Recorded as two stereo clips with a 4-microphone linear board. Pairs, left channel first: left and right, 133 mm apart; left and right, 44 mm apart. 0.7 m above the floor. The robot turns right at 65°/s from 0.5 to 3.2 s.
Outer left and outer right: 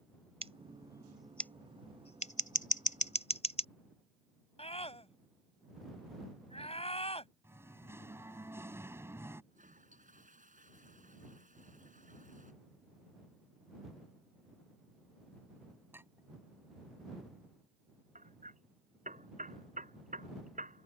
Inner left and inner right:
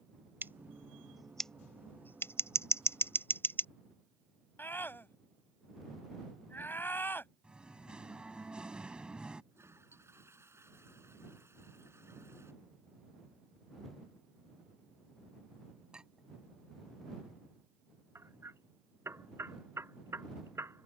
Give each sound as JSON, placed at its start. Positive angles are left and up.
{"t": 0.4, "sound": "scissors", "side_deg": -50}
{"t": 4.6, "sound": "a scream", "side_deg": 50}
{"t": 7.4, "sound": "singing", "side_deg": -20}
{"t": 9.5, "sound": "a toilet flushing", "side_deg": -75}
{"t": 15.9, "sound": "a clink", "side_deg": -15}
{"t": 18.1, "sound": "hammering", "side_deg": -75}